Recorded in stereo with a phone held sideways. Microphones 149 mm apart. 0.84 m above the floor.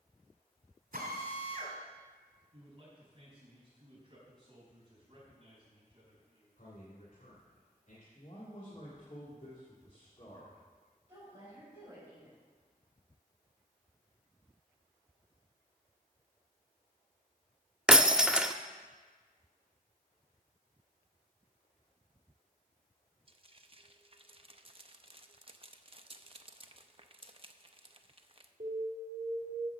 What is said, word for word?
We would like to fancy these two intrepid soldiers as recognizing each other here. Colleen returned. And why wasn't I told this at the start? Don't let her do it, Edith.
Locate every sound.
0.9 s a drill: 80° right, 2.5 m
2.5 s a man speaking: 30° right (ahead or behind), 5 m
6.6 s a man speaking: 65° left (ahead or behind), 2.5 m
8.2 s a man speaking: 45° left (ahead or behind), 2 m
11.1 s a woman speaking: 25° right (ahead or behind), 5.5 m
17.9 s breaking glass: 5° right (ahead or behind), 0.6 m
23.3 s frying: 40° right (ahead or behind), 0.5 m
28.6 s an alarm: 60° right (ahead or behind), 2.5 m